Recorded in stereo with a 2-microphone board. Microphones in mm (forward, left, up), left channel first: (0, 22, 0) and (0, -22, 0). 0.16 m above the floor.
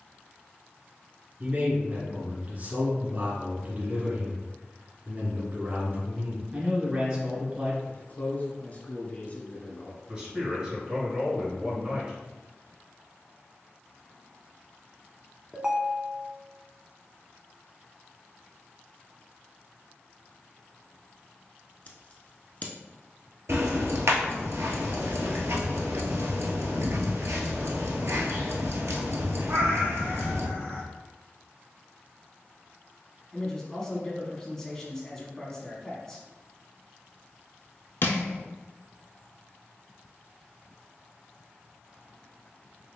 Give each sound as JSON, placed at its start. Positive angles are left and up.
{"t": 1.4, "sound": "a man speaking", "side_deg": -40, "distance_m": 1.8}
{"t": 6.5, "sound": "a man speaking", "side_deg": -30, "distance_m": 1.3}
{"t": 7.9, "sound": "a man speaking", "side_deg": 35, "distance_m": 1.3}
{"t": 10.1, "sound": "a man speaking", "side_deg": -20, "distance_m": 1.9}
{"t": 15.5, "sound": "a ringtone", "side_deg": -15, "distance_m": 0.5}
{"t": 21.9, "sound": "scissors", "side_deg": 35, "distance_m": 0.7}
{"t": 23.5, "sound": "ticking", "side_deg": -70, "distance_m": 0.8}
{"t": 29.5, "sound": "a cat meowing", "side_deg": -65, "distance_m": 1.8}
{"t": 33.3, "sound": "a man speaking", "side_deg": 10, "distance_m": 1.2}
{"t": 38.0, "sound": "crushing", "side_deg": 60, "distance_m": 0.7}